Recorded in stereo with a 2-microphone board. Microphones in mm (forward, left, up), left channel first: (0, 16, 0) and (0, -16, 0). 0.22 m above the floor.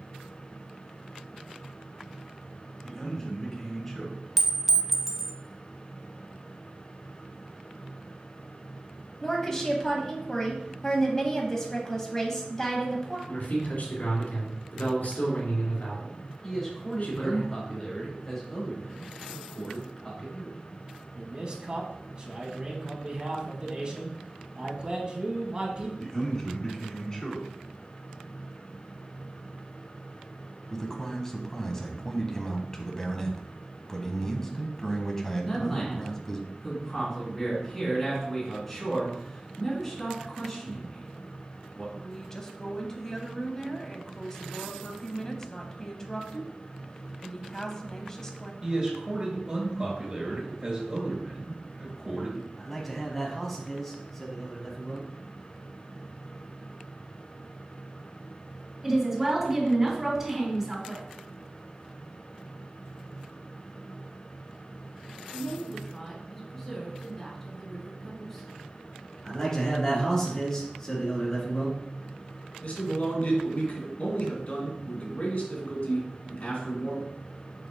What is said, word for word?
The Ant and Mickey Show. Nor could she, upon inquiry, learn that many of this reckless race died in the port. Her feet touched the ground again. The bell was still ringing in the valley. He has courted her popularity as other men courted popularity. In this cup, which I drink on behalf of the nation, I pledge you, my people. The engine became sure. With a cry of surprise, I pointed him out to the baronet. But in the instant during which I had Ned Land, his... who promptly reappeared after we got short, never stopped questioning me. What, will we just go into the other room there and close the door for a few minutes, not to be interrupted? And he cast an anxious glance. He has courted unpopularity as other men have courted. I'd like to have that house of his, said the other Leffingwell. It is as well to give him enough rope to hang himself with. The Maple tribe is preserved in that of the River Caboose. I'd like to have that house of his, said the elder Leffingwell. Mister Malone did what we could only have done with the greatest difficulty and after war.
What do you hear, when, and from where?
2.8 s a man speaking: 5° left (ahead or behind), 1.9 m
4.4 s a clink: 10° right (ahead or behind), 0.6 m
9.2 s a woman speaking: 15° left (ahead or behind), 1.4 m
13.3 s a man speaking: 65° left (ahead or behind), 2.5 m
16.4 s a man speaking: 15° left (ahead or behind), 3 m
21.1 s a man speaking: 35° right (ahead or behind), 1.4 m
26.0 s a man speaking: 20° left (ahead or behind), 2.0 m
30.7 s a man speaking: 15° left (ahead or behind), 1.1 m
35.4 s a man speaking: 10° left (ahead or behind), 2 m
42.0 s a woman speaking: 20° left (ahead or behind), 0.9 m
48.6 s a man speaking: 30° right (ahead or behind), 2.5 m
52.6 s a man speaking: centre (ahead or behind), 1.2 m
58.8 s a woman speaking: 20° right (ahead or behind), 3 m
65.3 s a woman speaking: 15° left (ahead or behind), 2.5 m
69.2 s a man speaking: 20° left (ahead or behind), 2.5 m
72.6 s a man speaking: 50° left (ahead or behind), 2.5 m